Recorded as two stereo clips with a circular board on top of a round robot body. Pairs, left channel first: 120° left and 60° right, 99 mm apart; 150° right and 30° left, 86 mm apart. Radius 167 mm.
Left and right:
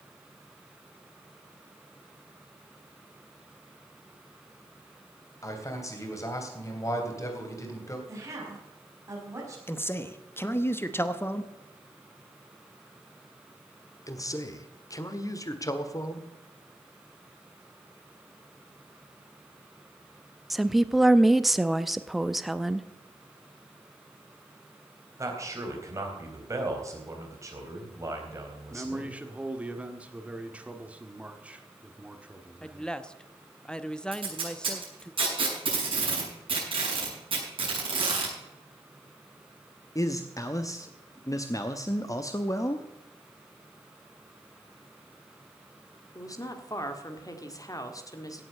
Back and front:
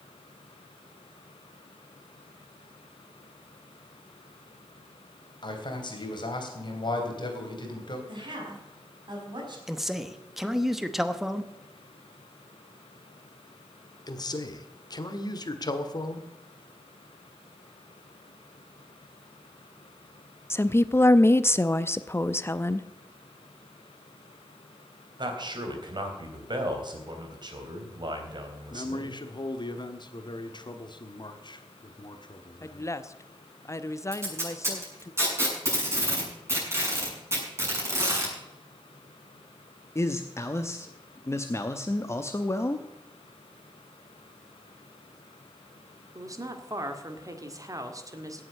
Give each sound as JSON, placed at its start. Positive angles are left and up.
{"t": 5.4, "sound": "a man speaking", "azimuth_deg": 180, "distance_m": 3.5}
{"t": 8.1, "sound": "a woman speaking", "azimuth_deg": 0, "distance_m": 5.0}
{"t": 9.7, "sound": "a man speaking", "azimuth_deg": 110, "distance_m": 1.3}
{"t": 14.1, "sound": "a man speaking", "azimuth_deg": 175, "distance_m": 1.6}
{"t": 20.5, "sound": "a woman speaking", "azimuth_deg": -145, "distance_m": 0.8}
{"t": 25.2, "sound": "a man speaking", "azimuth_deg": 0, "distance_m": 3.5}
{"t": 28.7, "sound": "a man speaking", "azimuth_deg": -135, "distance_m": 1.6}
{"t": 32.6, "sound": "a woman speaking", "azimuth_deg": -165, "distance_m": 1.0}
{"t": 34.1, "sound": "tape being pulled", "azimuth_deg": -30, "distance_m": 7.5}
{"t": 40.0, "sound": "a man speaking", "azimuth_deg": 165, "distance_m": 1.0}
{"t": 46.1, "sound": "a woman speaking", "azimuth_deg": 70, "distance_m": 1.9}